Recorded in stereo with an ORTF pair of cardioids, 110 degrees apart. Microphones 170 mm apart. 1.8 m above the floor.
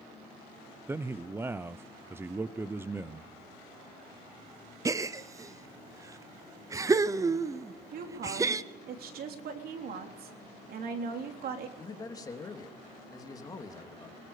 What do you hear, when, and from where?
0.9 s a man speaking: 15° right, 0.7 m
4.8 s a gasp: 20° right, 0.7 m
7.9 s a woman speaking: 60° right, 3.5 m
11.8 s a man speaking: 20° left, 3 m